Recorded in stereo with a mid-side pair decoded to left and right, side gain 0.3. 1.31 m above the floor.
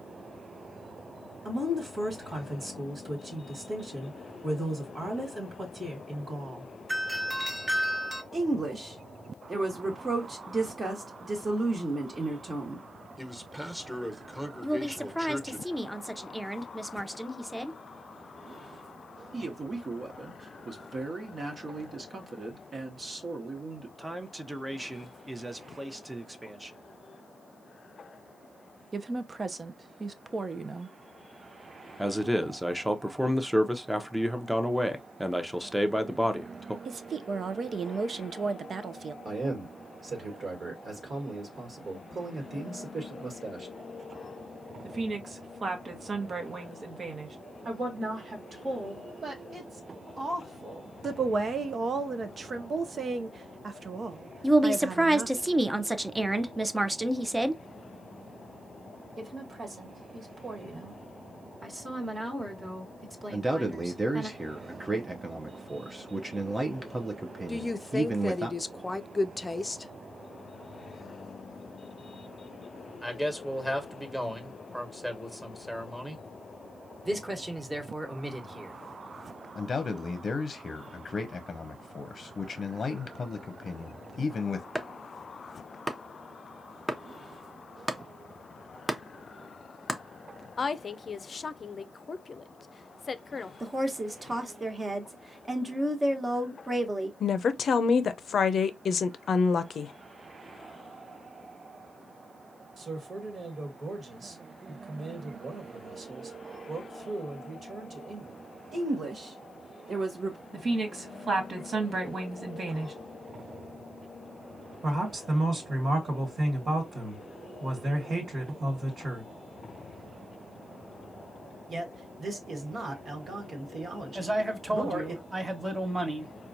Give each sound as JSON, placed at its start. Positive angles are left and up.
{"t": 1.4, "sound": "a woman speaking", "azimuth_deg": -55, "distance_m": 1.6}
{"t": 6.9, "sound": "a doorbell", "azimuth_deg": -30, "distance_m": 1.1}
{"t": 8.3, "sound": "a woman speaking", "azimuth_deg": -40, "distance_m": 1.2}
{"t": 13.2, "sound": "a man speaking", "azimuth_deg": -10, "distance_m": 1.3}
{"t": 14.6, "sound": "a woman speaking", "azimuth_deg": -5, "distance_m": 0.8}
{"t": 19.3, "sound": "a man speaking", "azimuth_deg": -55, "distance_m": 1.3}
{"t": 24.0, "sound": "a man speaking", "azimuth_deg": -25, "distance_m": 0.8}
{"t": 28.9, "sound": "a woman speaking", "azimuth_deg": -45, "distance_m": 0.6}
{"t": 32.0, "sound": "a man speaking", "azimuth_deg": -10, "distance_m": 0.8}
{"t": 36.9, "sound": "a woman speaking", "azimuth_deg": -65, "distance_m": 0.5}
{"t": 39.2, "sound": "a man speaking", "azimuth_deg": -60, "distance_m": 1.5}
{"t": 44.8, "sound": "a woman speaking", "azimuth_deg": -55, "distance_m": 1.0}
{"t": 47.6, "sound": "a woman speaking", "azimuth_deg": -50, "distance_m": 1.6}
{"t": 49.2, "sound": "a woman speaking", "azimuth_deg": -65, "distance_m": 1.1}
{"t": 51.0, "sound": "a woman speaking", "azimuth_deg": -60, "distance_m": 0.6}
{"t": 54.4, "sound": "a woman speaking", "azimuth_deg": -20, "distance_m": 0.7}
{"t": 59.2, "sound": "a woman speaking", "azimuth_deg": -60, "distance_m": 1.6}
{"t": 61.6, "sound": "a woman speaking", "azimuth_deg": -30, "distance_m": 1.3}
{"t": 63.3, "sound": "a man speaking", "azimuth_deg": -30, "distance_m": 0.6}
{"t": 67.5, "sound": "a woman speaking", "azimuth_deg": 20, "distance_m": 0.6}
{"t": 73.0, "sound": "a man speaking", "azimuth_deg": -10, "distance_m": 1.4}
{"t": 77.0, "sound": "a man speaking", "azimuth_deg": -20, "distance_m": 1.3}
{"t": 79.5, "sound": "a man speaking", "azimuth_deg": 50, "distance_m": 0.7}
{"t": 84.8, "sound": "chopping", "azimuth_deg": -20, "distance_m": 0.8}
{"t": 90.6, "sound": "a woman speaking", "azimuth_deg": 50, "distance_m": 0.5}
{"t": 93.6, "sound": "a woman speaking", "azimuth_deg": -35, "distance_m": 1.2}
{"t": 97.2, "sound": "a woman speaking", "azimuth_deg": 70, "distance_m": 0.6}
{"t": 102.8, "sound": "a man speaking", "azimuth_deg": -60, "distance_m": 1.6}
{"t": 108.7, "sound": "a woman speaking", "azimuth_deg": -70, "distance_m": 0.9}
{"t": 110.5, "sound": "a woman speaking", "azimuth_deg": -60, "distance_m": 1.8}
{"t": 114.8, "sound": "a man speaking", "azimuth_deg": -65, "distance_m": 1.7}
{"t": 121.7, "sound": "a man speaking", "azimuth_deg": -65, "distance_m": 1.5}
{"t": 124.2, "sound": "a man speaking", "azimuth_deg": -35, "distance_m": 1.5}